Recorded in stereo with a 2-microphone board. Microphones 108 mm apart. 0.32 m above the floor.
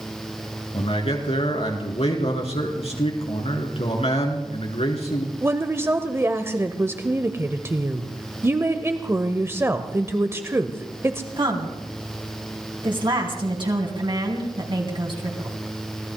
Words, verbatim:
When I get there, I'm to wait on a certain street corner until a man in a gray suit... When the result of the accident was communicated to you, you made inquiry yourself into its truth. It's... Come. This last in a tone of command that made the ghost ripple.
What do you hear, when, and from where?
0.7 s a man speaking: 65° left (ahead or behind), 4 m
5.4 s a woman speaking: 25° right (ahead or behind), 0.9 m
11.4 s a woman speaking: 50° right (ahead or behind), 3.5 m